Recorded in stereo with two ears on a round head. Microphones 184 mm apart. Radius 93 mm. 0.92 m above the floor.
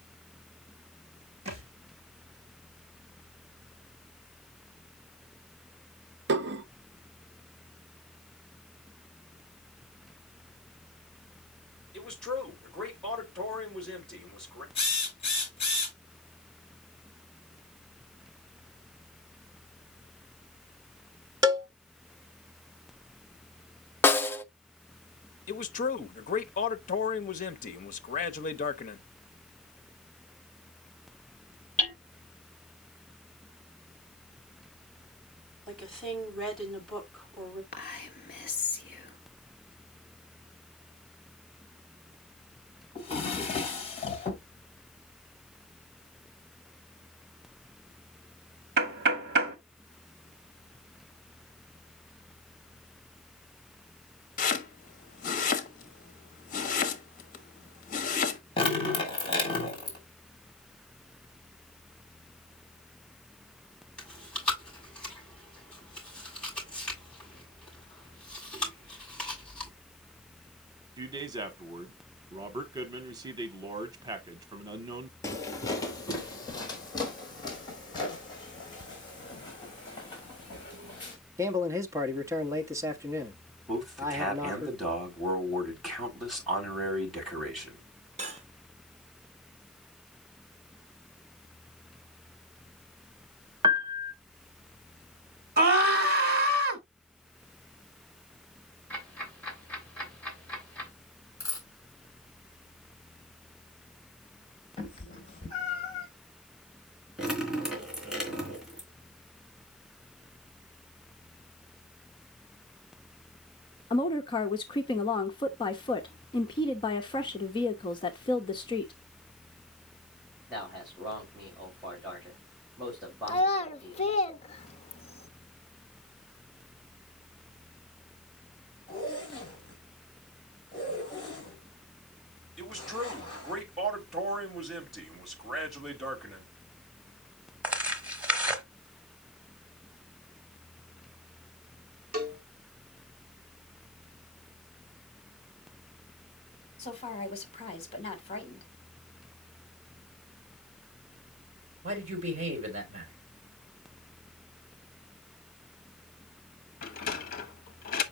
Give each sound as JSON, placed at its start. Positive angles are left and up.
{"t": 1.4, "sound": "a thud", "side_deg": -35, "distance_m": 3.0}
{"t": 6.3, "sound": "dishes clattering", "side_deg": -60, "distance_m": 0.7}
{"t": 11.9, "sound": "a man speaking", "side_deg": 5, "distance_m": 4.0}
{"t": 14.8, "sound": "a drill", "side_deg": 30, "distance_m": 6.0}
{"t": 21.4, "sound": "a cowbell", "side_deg": -20, "distance_m": 1.2}
{"t": 24.0, "sound": "a snare drum", "side_deg": 10, "distance_m": 0.5}
{"t": 25.5, "sound": "a man speaking", "side_deg": 40, "distance_m": 0.9}
{"t": 31.8, "sound": "hammering", "side_deg": 10, "distance_m": 6.5}
{"t": 35.7, "sound": "a woman speaking", "side_deg": 0, "distance_m": 6.5}
{"t": 37.7, "sound": "whispering", "side_deg": 45, "distance_m": 2.5}
{"t": 43.0, "sound": "a drawer", "side_deg": 30, "distance_m": 1.9}
{"t": 48.8, "sound": "knocking", "side_deg": -55, "distance_m": 1.7}
{"t": 54.4, "sound": "chopping", "side_deg": 45, "distance_m": 1.2}
{"t": 58.6, "sound": "dripping", "side_deg": 25, "distance_m": 3.5}
{"t": 64.0, "sound": "chewing", "side_deg": 5, "distance_m": 7.0}
{"t": 71.0, "sound": "a man speaking", "side_deg": -20, "distance_m": 0.9}
{"t": 75.2, "sound": "footsteps", "side_deg": 15, "distance_m": 1.2}
{"t": 81.4, "sound": "a man speaking", "side_deg": -15, "distance_m": 1.2}
{"t": 83.7, "sound": "a man speaking", "side_deg": 0, "distance_m": 5.5}
{"t": 88.2, "sound": "cutlery clinking", "side_deg": -35, "distance_m": 1.9}
{"t": 93.6, "sound": "a piano", "side_deg": -25, "distance_m": 0.5}
{"t": 95.6, "sound": "a scream", "side_deg": -50, "distance_m": 3.0}
{"t": 98.9, "sound": "ticking", "side_deg": 10, "distance_m": 2.5}
{"t": 101.4, "sound": "a dropped coin", "side_deg": 20, "distance_m": 5.0}
{"t": 104.8, "sound": "a cat meowing", "side_deg": 30, "distance_m": 2.5}
{"t": 107.2, "sound": "dripping", "side_deg": 0, "distance_m": 4.0}
{"t": 113.9, "sound": "a woman speaking", "side_deg": 25, "distance_m": 0.8}
{"t": 120.5, "sound": "a man speaking", "side_deg": 0, "distance_m": 4.5}
{"t": 123.3, "sound": "a child speaking", "side_deg": 30, "distance_m": 1.0}
{"t": 128.9, "sound": "a zipper", "side_deg": 25, "distance_m": 5.5}
{"t": 132.6, "sound": "a man speaking", "side_deg": 0, "distance_m": 4.0}
{"t": 137.6, "sound": "tearing paper", "side_deg": -10, "distance_m": 0.8}
{"t": 142.1, "sound": "a cowbell", "side_deg": -50, "distance_m": 1.7}
{"t": 146.8, "sound": "a woman speaking", "side_deg": 35, "distance_m": 2.5}
{"t": 151.8, "sound": "a man speaking", "side_deg": -35, "distance_m": 3.5}
{"t": 156.8, "sound": "a sliding door", "side_deg": 50, "distance_m": 1.3}